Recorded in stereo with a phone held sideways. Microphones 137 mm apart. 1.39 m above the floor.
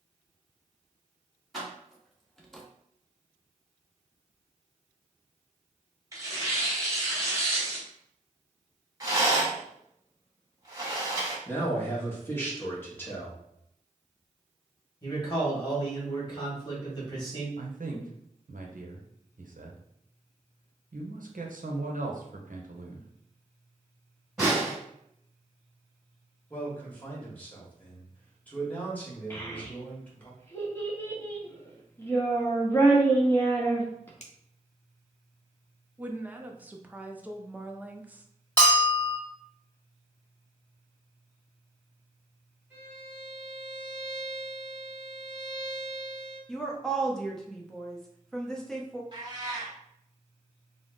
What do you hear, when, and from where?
1.5 s keys jangling: centre (ahead or behind), 1.6 m; by 2.7 s 5° left (ahead or behind), 0.5 m
6.1 s tearing paper: 25° right (ahead or behind), 1.7 m
9.0 s a rattle: 25° right (ahead or behind), 1.3 m
11.4 s a man speaking: 15° left (ahead or behind), 1.3 m
15.0 s a man speaking: 30° left (ahead or behind), 1.7 m
17.6 s a man speaking: 75° right (ahead or behind), 0.8 m
24.4 s a snare drum: 5° right (ahead or behind), 2 m
26.5 s a man speaking: 10° left (ahead or behind), 1.3 m
29.3 s a child speaking: 15° left (ahead or behind), 1.0 m
34.2 s a finger snap: 55° left (ahead or behind), 0.6 m
36.0 s a woman speaking: 10° right (ahead or behind), 0.5 m
38.6 s a bell: 15° left (ahead or behind), 1.6 m
42.7 s a violin: 10° right (ahead or behind), 2 m
46.5 s a woman speaking: 5° left (ahead or behind), 0.7 m
49.1 s a cat meowing: 35° right (ahead or behind), 1.3 m